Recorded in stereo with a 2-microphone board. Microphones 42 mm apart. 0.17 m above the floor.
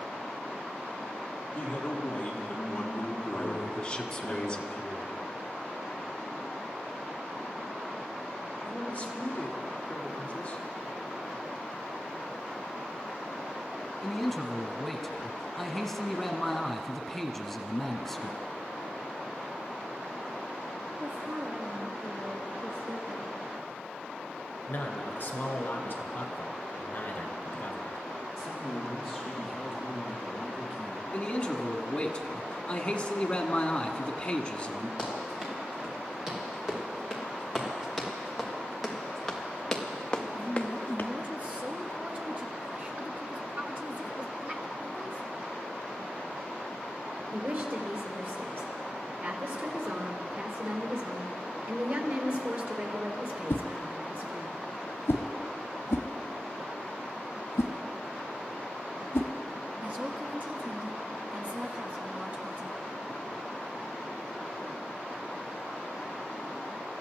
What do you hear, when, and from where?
1.6 s a man speaking: 25° left (ahead or behind), 4.5 m
3.3 s a man speaking: 20° left (ahead or behind), 1.7 m
8.7 s a man speaking: 35° left (ahead or behind), 2.5 m
14.0 s a man speaking: 5° left (ahead or behind), 1.2 m
21.0 s a woman speaking: 60° right (ahead or behind), 3 m
24.7 s a man speaking: 50° left (ahead or behind), 2.5 m
28.4 s a man speaking: 5° right (ahead or behind), 4.5 m
31.1 s a man speaking: 25° left (ahead or behind), 1.3 m
35.0 s running footsteps: 10° right (ahead or behind), 7 m; by 41.1 s 45° left (ahead or behind), 1.4 m
40.3 s a woman speaking: 35° right (ahead or behind), 1.5 m
47.3 s a woman speaking: 60° right (ahead or behind), 3 m
53.5 s a whoosh: 85° left, 1.2 m
59.8 s a woman speaking: 35° right (ahead or behind), 1.6 m